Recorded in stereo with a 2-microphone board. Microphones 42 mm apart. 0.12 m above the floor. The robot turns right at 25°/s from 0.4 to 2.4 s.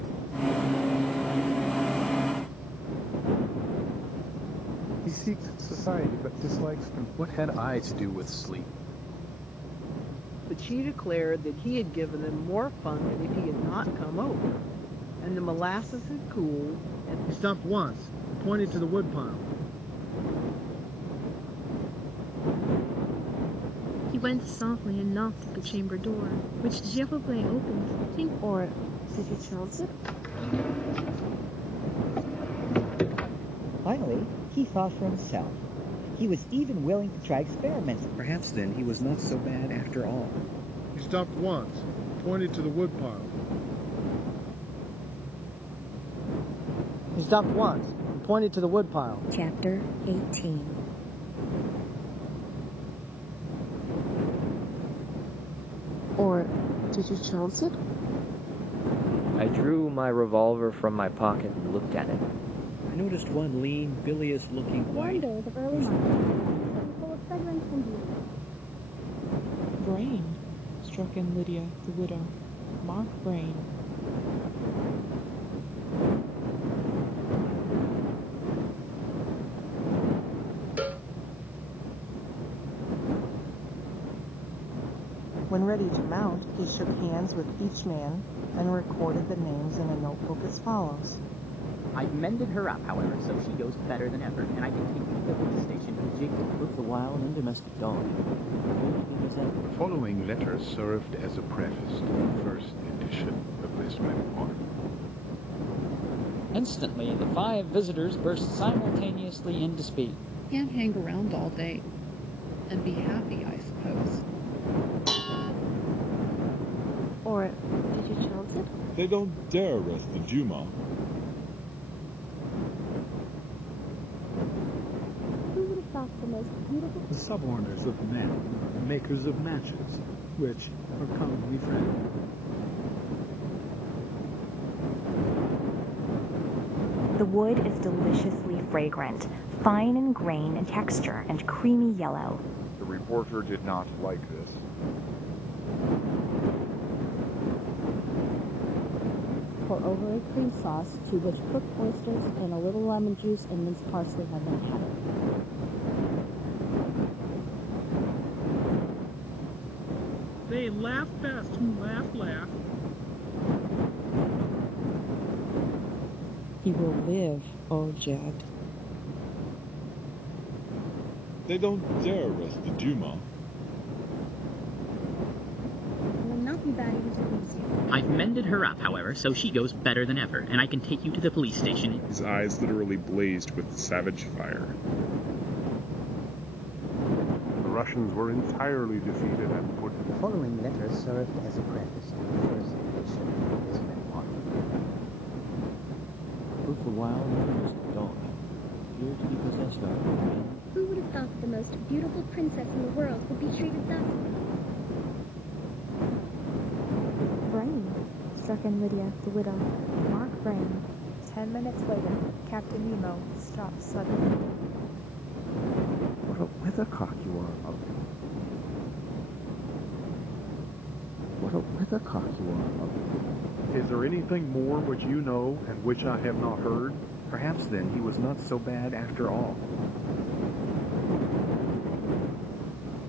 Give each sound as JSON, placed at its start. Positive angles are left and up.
{"t": 5.0, "sound": "a man speaking", "side_deg": -35}
{"t": 7.2, "sound": "a man speaking", "side_deg": 5}
{"t": 10.5, "sound": "a woman speaking", "side_deg": 35}
{"t": 17.3, "sound": "a man speaking", "side_deg": -30}
{"t": 24.1, "sound": "a woman speaking", "side_deg": 0}
{"t": 28.4, "sound": "a woman speaking", "side_deg": 25}
{"t": 30.1, "sound": "a drawer", "side_deg": 25}
{"t": 33.9, "sound": "a man speaking", "side_deg": -55}
{"t": 38.2, "sound": "a man speaking", "side_deg": 55}
{"t": 41.0, "sound": "a man speaking", "side_deg": -30}
{"t": 47.2, "sound": "a man speaking", "side_deg": -55}
{"t": 49.3, "sound": "a woman speaking", "side_deg": 50}
{"t": 56.2, "sound": "a woman speaking", "side_deg": 30}
{"t": 59.4, "sound": "a man speaking", "side_deg": -15}
{"t": 62.9, "sound": "a man speaking", "side_deg": 55}
{"t": 64.9, "sound": "a woman speaking", "side_deg": -30}
{"t": 69.8, "sound": "a woman speaking", "side_deg": 20}
{"t": 80.8, "sound": "a cowbell", "side_deg": -35}
{"t": 85.5, "sound": "a woman speaking", "side_deg": 60}
{"t": 92.0, "sound": "a man speaking", "side_deg": 30}
{"t": 96.6, "sound": "a man speaking", "side_deg": 70}
{"t": 99.6, "sound": "a man speaking", "side_deg": 5}
{"t": 106.5, "sound": "a man speaking", "side_deg": 20}
{"t": 110.5, "sound": "a woman speaking", "side_deg": 20}
{"t": 115.1, "sound": "dishes clattering", "side_deg": 10}
{"t": 117.2, "sound": "a woman speaking", "side_deg": 45}
{"t": 119.0, "sound": "a man speaking", "side_deg": -60}
{"t": 125.5, "sound": "a woman speaking", "side_deg": 65}
{"t": 127.1, "sound": "a man speaking", "side_deg": 85}
{"t": 137.2, "sound": "a woman speaking", "side_deg": 10}
{"t": 142.8, "sound": "a man speaking", "side_deg": 60}
{"t": 149.7, "sound": "a woman speaking", "side_deg": 70}
{"t": 160.5, "sound": "a woman speaking", "side_deg": -10}
{"t": 166.7, "sound": "a woman speaking", "side_deg": 40}
{"t": 171.5, "sound": "a man speaking", "side_deg": 30}
{"t": 176.2, "sound": "a woman speaking", "side_deg": 50}
{"t": 177.9, "sound": "a man speaking", "side_deg": 25}
{"t": 182.1, "sound": "a man speaking", "side_deg": -5}
{"t": 187.6, "sound": "a man speaking", "side_deg": 80}
{"t": 190.1, "sound": "a man speaking", "side_deg": 10}
{"t": 196.7, "sound": "a man speaking", "side_deg": 55}
{"t": 200.8, "sound": "a woman speaking", "side_deg": 40}
{"t": 207.5, "sound": "a woman speaking", "side_deg": -65}
{"t": 211.3, "sound": "a woman speaking", "side_deg": 75}
{"t": 216.3, "sound": "a man speaking", "side_deg": 60}
{"t": 221.4, "sound": "a man speaking", "side_deg": -45}
{"t": 223.7, "sound": "a man speaking", "side_deg": 75}
{"t": 227.3, "sound": "a man speaking", "side_deg": 80}